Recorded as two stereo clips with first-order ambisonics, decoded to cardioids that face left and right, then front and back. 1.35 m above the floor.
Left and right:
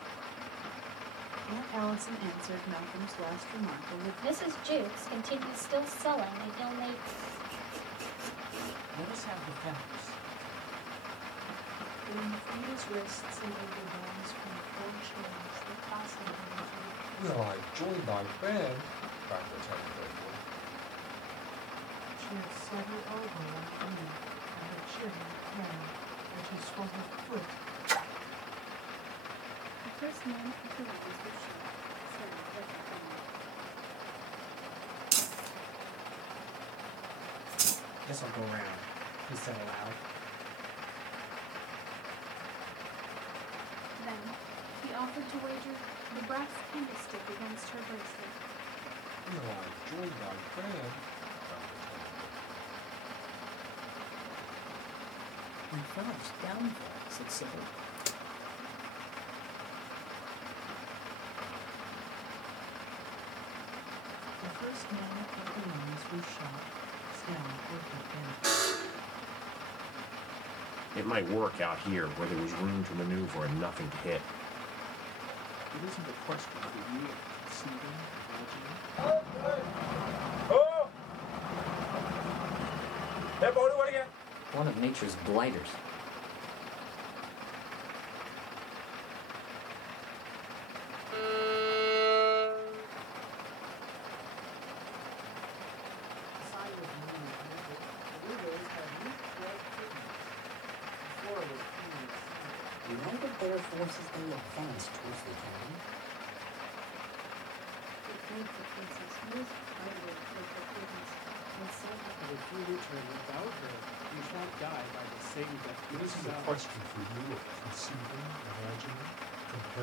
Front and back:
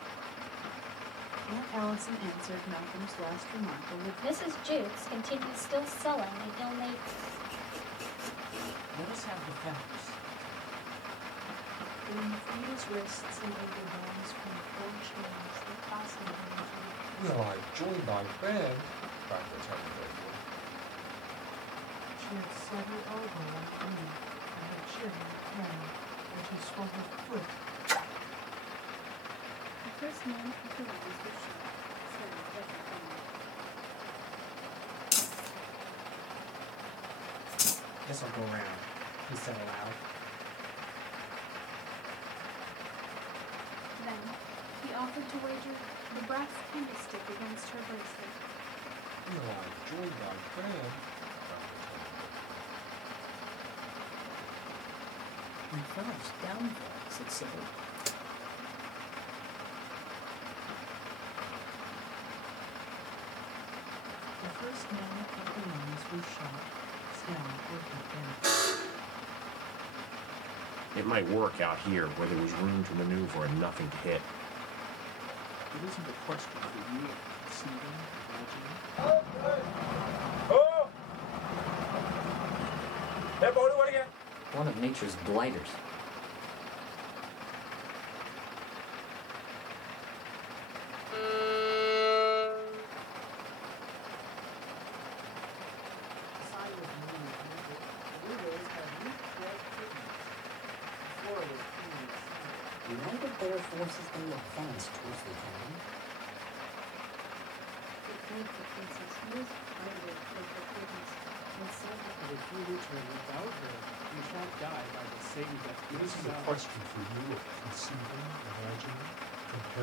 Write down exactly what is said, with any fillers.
Aunt Allison answered Malcolm's last remark. Missus Jukes continued still sullen and ill-natured. Let us have the feathers. Then Frida's wrists and overbones from four chains that fastened him to the tree. Will I join thy band? cried the tiny boy. She had set her elbow on the knee and her chin in the hand as she swung her foot. The first man put the lines were short, said everything. Guess I'll go around, he said aloud. Then he offered to wager the brass candlestick against her bracelet. Will I join thy band? My father's downfall, said Sybil. The first man of the lines was shot, stabbed, or hit down. It might work out here, where there was room to maneuver and nothing to hit. It isn't a question for you of conceiving, imagining. Oh! Hey, boy, what again? One of nature's blighters. United their forces, they advanced towards the town. It thanked the princess most heartily for her goodness, and said that if you return without her, you shall die by the same death. This is a question for you of conceiving, imagining, comparing.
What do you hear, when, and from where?
1.5 s a woman speaking: 105° right, 1.6 m
4.2 s a woman speaking: 100° right, 1.8 m
7.1 s chopping: 80° right, 1.5 m
8.9 s a man speaking: 95° right, 2 m
12.1 s a woman speaking: 130° right, 3.5 m
17.1 s a man speaking: 140° left, 1.8 m
22.2 s a woman speaking: 125° right, 3.5 m
27.9 s a splash: 120° right, 2.5 m
29.9 s a woman speaking: 95° right, 3 m
35.1 s crumpling: 65° right, 1.0 m
38.1 s a man speaking: 100° right, 2.5 m
44.0 s a woman speaking: 135° right, 1.8 m
49.2 s a man speaking: 175° right, 1.6 m
55.7 s a man speaking: 60° left, 0.7 m
58.0 s a crack: 110° left, 1.0 m
64.4 s a woman speaking: 100° right, 2.5 m
68.4 s a buzzer: 140° right, 2 m
71.0 s a man speaking: straight behind, 0.8 m
75.7 s a man speaking: 45° left, 0.8 m
79.0 s a shout: 35° left, 0.6 m
84.5 s a man speaking: 70° left, 0.7 m
91.1 s a violin: 85° right, 1.1 m
96.4 s a man speaking: 130° right, 3 m
102.8 s a man speaking: 125° right, 3 m
108.1 s a woman speaking: 130° right, 2 m
112.2 s a woman speaking: 100° left, 1.0 m
115.9 s a man speaking: 145° right, 2 m